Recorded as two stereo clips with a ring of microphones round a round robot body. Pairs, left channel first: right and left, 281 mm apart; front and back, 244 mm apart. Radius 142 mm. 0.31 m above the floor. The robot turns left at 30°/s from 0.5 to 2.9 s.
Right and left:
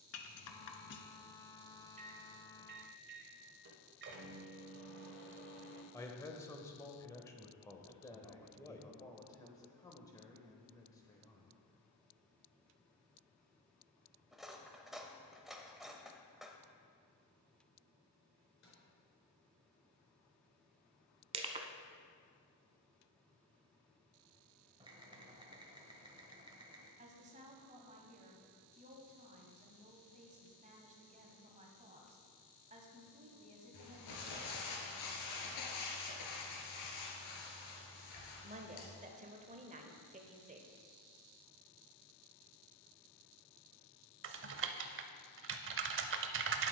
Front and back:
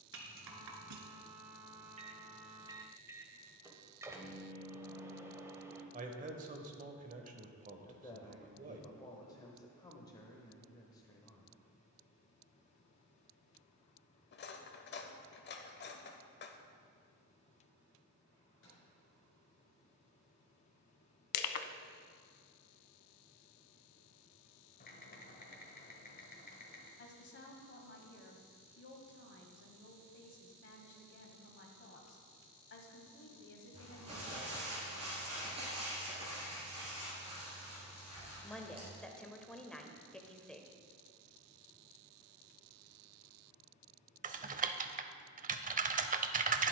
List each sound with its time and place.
0.1 s a rattle: 130° right, 0.9 m; by 1.3 s 155° right, 0.9 m
2.0 s a microwave: 135° left, 1.2 m; by 5.8 s 105° left, 1.2 m
5.9 s a man speaking: 160° right, 1.0 m
7.8 s a man speaking: 40° right, 0.9 m
14.3 s cutlery clinking: straight ahead, 0.7 m
18.4 s a microwave: 45° right, 4 m
21.3 s crushing: 20° left, 0.6 m
24.8 s typing on a keyboard: 25° left, 1.2 m
27.0 s a woman speaking: 30° left, 1.6 m
33.7 s crumpling: 110° right, 2 m
38.4 s a woman speaking: 85° left, 0.9 m
44.2 s typing on a keyboard: 130° left, 0.6 m